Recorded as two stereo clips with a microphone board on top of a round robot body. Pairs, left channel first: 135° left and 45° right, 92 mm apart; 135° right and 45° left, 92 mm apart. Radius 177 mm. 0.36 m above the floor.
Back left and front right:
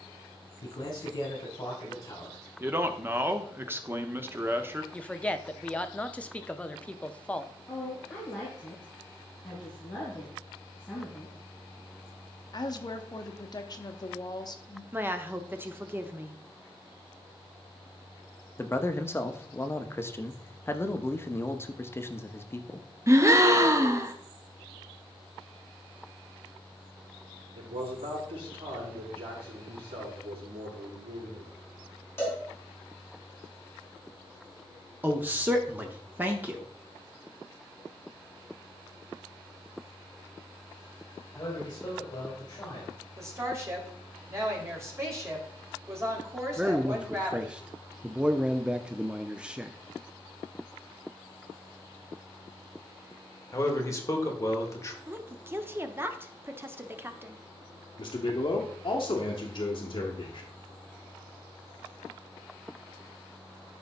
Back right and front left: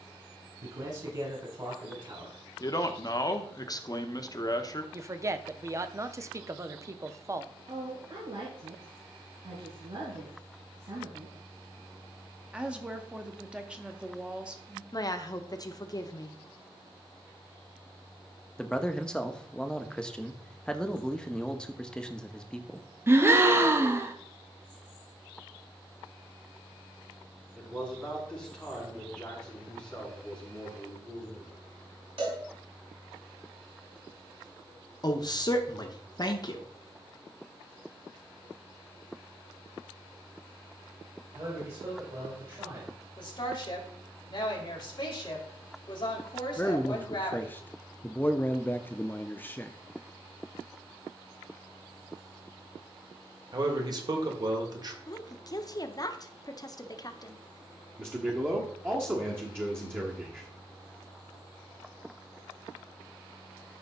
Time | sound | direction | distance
0.6 | a man speaking | 95° left | 4.5 m
2.6 | a man speaking | 105° right | 1.3 m
4.9 | a woman speaking | 70° left | 1.0 m
7.7 | a woman speaking | 55° left | 5.5 m
12.5 | a woman speaking | 120° left | 1.4 m
14.9 | a woman speaking | 105° right | 1.3 m
18.6 | a man speaking | 155° left | 1.2 m
23.1 | a gasp | 5° right | 1.2 m
27.6 | a man speaking | 55° right | 5 m
32.2 | a cowbell | 70° left | 5.5 m
35.0 | a woman speaking | 110° right | 1.3 m
41.4 | a man speaking | 90° left | 4 m
43.2 | a woman speaking | 100° right | 3 m
46.6 | a man speaking | 105° right | 0.9 m
53.5 | a man speaking | 80° left | 2 m
55.1 | a woman speaking | 105° right | 1.2 m
58.0 | a man speaking | 110° left | 1.7 m